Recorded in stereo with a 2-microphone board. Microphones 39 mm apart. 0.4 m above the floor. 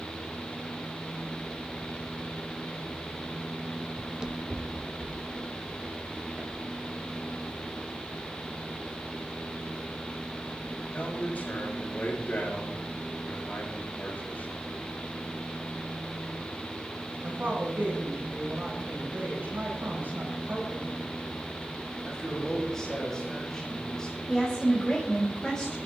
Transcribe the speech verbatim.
Now return and lay down behind the partition. The fall did be locked in the grave. My promise not helping. After a moment's satisfaction, he asked him a great many questions.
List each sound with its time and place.
4.0 s running footsteps: 15° right (ahead or behind), 0.7 m; by 10.8 s 25° right (ahead or behind), 5.5 m
10.9 s a man speaking: 35° left (ahead or behind), 6 m
17.2 s a woman speaking: 45° right (ahead or behind), 8 m
22.0 s a man speaking: 15° left (ahead or behind), 8 m
24.3 s a woman speaking: 15° left (ahead or behind), 2.5 m